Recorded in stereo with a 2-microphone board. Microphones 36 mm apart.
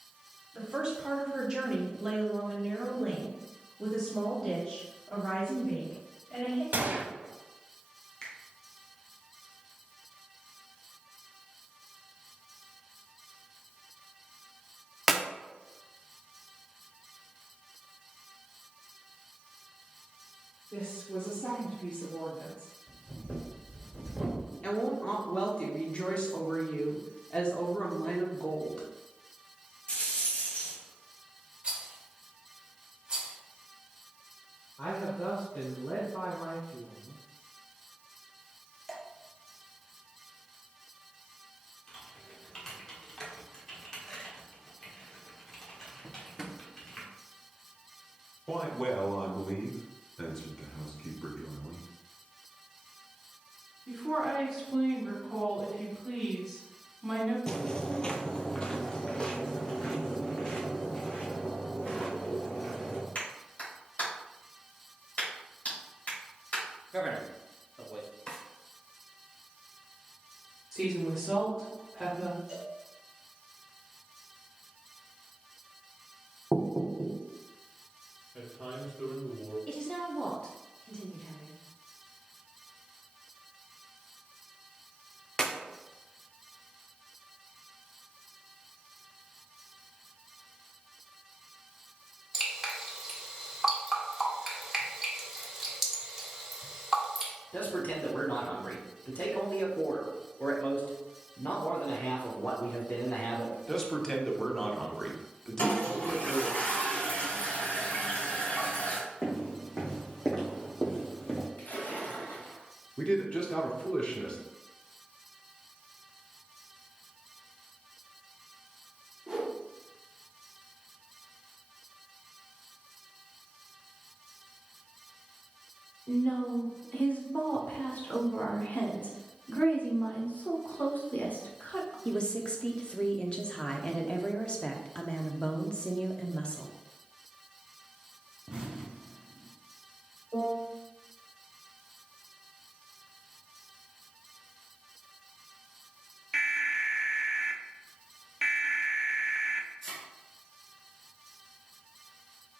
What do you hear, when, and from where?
0.5 s a woman speaking: 20° right (ahead or behind), 1.8 m; by 6.6 s 25° left (ahead or behind), 2 m
6.7 s a gunshot: 70° right (ahead or behind), 0.7 m
8.2 s a finger snap: 20° left (ahead or behind), 1.3 m
15.1 s a clap: 5° right (ahead or behind), 0.5 m
20.7 s a woman speaking: 40° left (ahead or behind), 1.4 m
22.9 s breathing: centre (ahead or behind), 1.5 m
24.6 s a woman speaking: 35° left (ahead or behind), 0.9 m
29.9 s a rattle: 35° left (ahead or behind), 2 m
31.6 s a rattle: 25° right (ahead or behind), 1.1 m
34.8 s a man speaking: 30° left (ahead or behind), 1.6 m
38.9 s dripping: 10° left (ahead or behind), 0.8 m
41.9 s typing on a keyboard: 15° left (ahead or behind), 1.5 m
46.0 s a drawer: 10° right (ahead or behind), 0.7 m
48.5 s a man speaking: 15° left (ahead or behind), 1.5 m
53.9 s a woman speaking: 5° left (ahead or behind), 1.7 m
57.5 s footsteps: 20° left (ahead or behind), 0.5 m
63.1 s a clap: 45° left (ahead or behind), 1.9 m
66.9 s a man speaking: 10° right (ahead or behind), 1.1 m
68.3 s a drawer: 25° left (ahead or behind), 1.3 m
70.7 s a woman speaking: 10° right (ahead or behind), 2.5 m
72.5 s a cowbell: 15° right (ahead or behind), 2 m
76.5 s knocking: centre (ahead or behind), 0.7 m
78.3 s a man speaking: 5° right (ahead or behind), 2 m
79.7 s a woman speaking: 25° left (ahead or behind), 1.0 m
85.4 s a clap: 20° left (ahead or behind), 0.7 m
92.3 s dripping: 5° right (ahead or behind), 1.3 m
97.5 s a man speaking: 55° left (ahead or behind), 1.2 m
103.7 s a man speaking: 15° left (ahead or behind), 0.9 m
105.6 s a toilet flushing: 55° left (ahead or behind), 2.5 m
109.2 s footsteps: 15° left (ahead or behind), 2 m; by 111.5 s 10° left (ahead or behind), 1.0 m
111.6 s a splash: 70° left (ahead or behind), 1.1 m
113.0 s a man speaking: 30° left (ahead or behind), 1.0 m
119.3 s a whoosh: 20° right (ahead or behind), 0.9 m
126.1 s a woman speaking: 55° left (ahead or behind), 1.1 m
132.1 s a woman speaking: 30° left (ahead or behind), 0.7 m
138.5 s an explosion: 25° right (ahead or behind), 1.3 m
140.3 s a piano: 55° left (ahead or behind), 1.4 m
146.3 s an alarm: 10° right (ahead or behind), 0.5 m
149.8 s a thud: 10° left (ahead or behind), 2.5 m